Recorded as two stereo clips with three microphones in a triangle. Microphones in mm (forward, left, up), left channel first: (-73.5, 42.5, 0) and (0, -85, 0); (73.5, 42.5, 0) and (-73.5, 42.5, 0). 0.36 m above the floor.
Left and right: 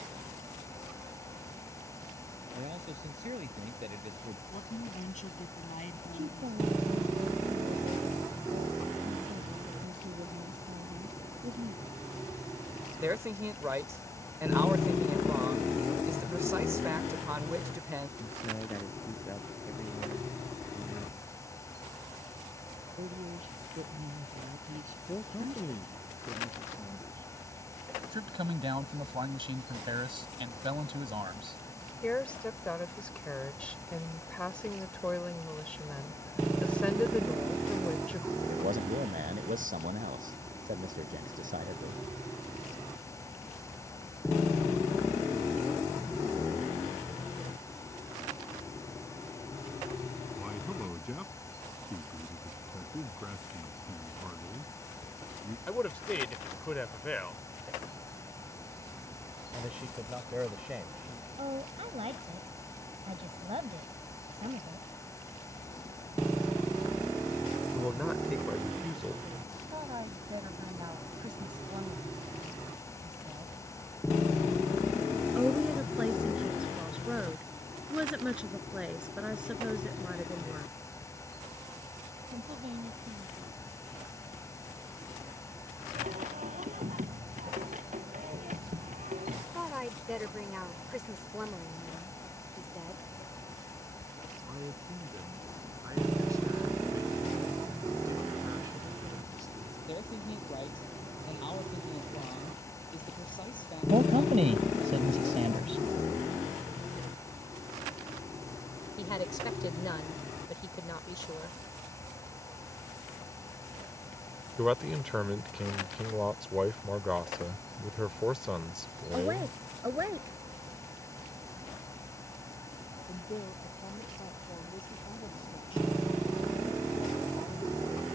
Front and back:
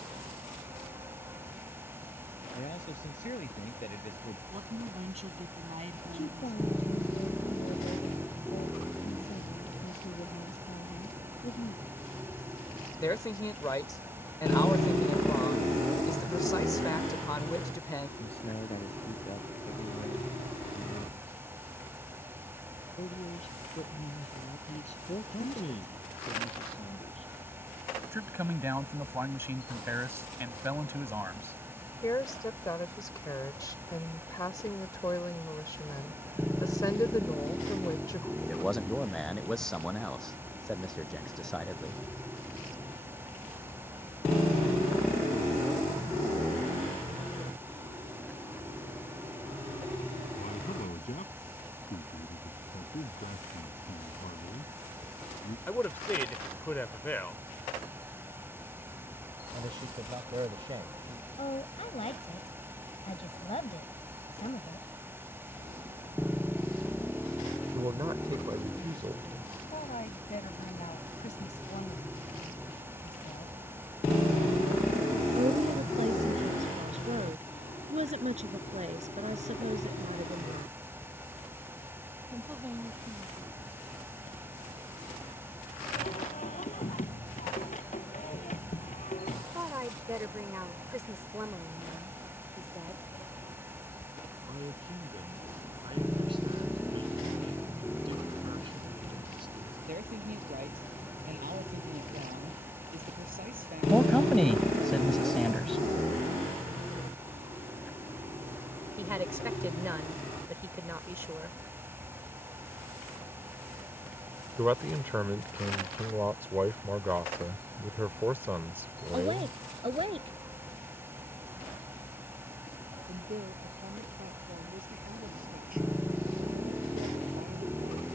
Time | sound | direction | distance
2.5 | a man speaking | 25° right | ?
4.5 | a woman speaking | 145° left | ?
6.0 | a woman speaking | 35° right | ?
13.0 | a man speaking | 15° right | ?
18.2 | a man speaking | 45° left | ?
23.0 | a man speaking | 35° right | ?
25.1 | a man speaking | 45° left | ?
28.1 | a man speaking | 110° right | ?
32.0 | a woman speaking | 45° left | ?
38.4 | a man speaking | 85° right | ?
50.4 | a man speaking | 25° left | ?
55.7 | a man speaking | 55° left | ?
59.5 | a man speaking | 140° right | ?
61.4 | a woman speaking | 30° right | ?
67.7 | a man speaking | 150° right | ?
69.7 | a woman speaking | 10° right | ?
75.3 | a woman speaking | 145° right | ?
82.3 | a woman speaking | 100° right | ?
86.0 | singing | 30° right | ?
89.5 | a woman speaking | 140° right | ?
94.5 | a man speaking | 125° right | ?
99.9 | a man speaking | 175° left | ?
103.9 | a man speaking | 85° right | ?
109.0 | a woman speaking | 130° left | ?
114.6 | a man speaking | 140° right | ?
119.1 | a woman speaking | 130° right | ?
123.1 | a woman speaking | 175° left | ?